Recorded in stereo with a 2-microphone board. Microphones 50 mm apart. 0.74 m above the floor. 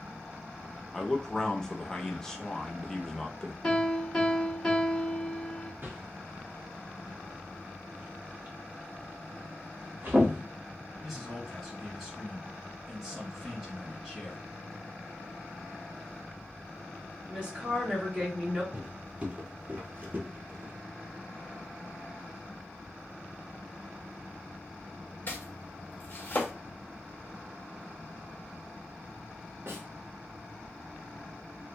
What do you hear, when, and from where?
0.9 s a man speaking: 10° left (ahead or behind), 0.6 m
3.6 s a piano: 15° left (ahead or behind), 1.1 m
5.8 s a whoosh: 40° right (ahead or behind), 1.0 m
11.0 s a man speaking: 5° right (ahead or behind), 1.9 m
17.3 s a woman speaking: 25° right (ahead or behind), 1.6 m
18.7 s footsteps: 20° right (ahead or behind), 1.0 m; by 20.7 s 45° right (ahead or behind), 1.1 m
25.3 s chopping: 45° left (ahead or behind), 1.0 m
29.7 s a snare drum: 55° right (ahead or behind), 0.9 m